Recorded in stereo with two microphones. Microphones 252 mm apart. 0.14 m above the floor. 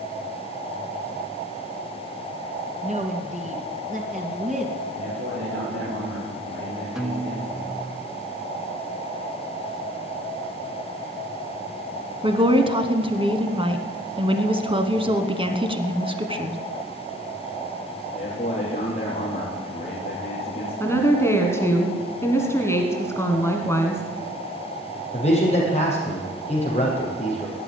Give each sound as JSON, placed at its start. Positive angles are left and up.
{"t": 2.8, "sound": "a woman speaking", "side_deg": -30, "distance_m": 1.6}
{"t": 5.0, "sound": "a man speaking", "side_deg": -75, "distance_m": 8.0}
{"t": 7.0, "sound": "a guitar", "side_deg": -5, "distance_m": 0.9}
{"t": 12.2, "sound": "a woman speaking", "side_deg": -20, "distance_m": 1.1}
{"t": 18.1, "sound": "a man speaking", "side_deg": 25, "distance_m": 6.0}
{"t": 20.8, "sound": "a woman speaking", "side_deg": 10, "distance_m": 1.6}
{"t": 25.1, "sound": "a man speaking", "side_deg": 25, "distance_m": 5.0}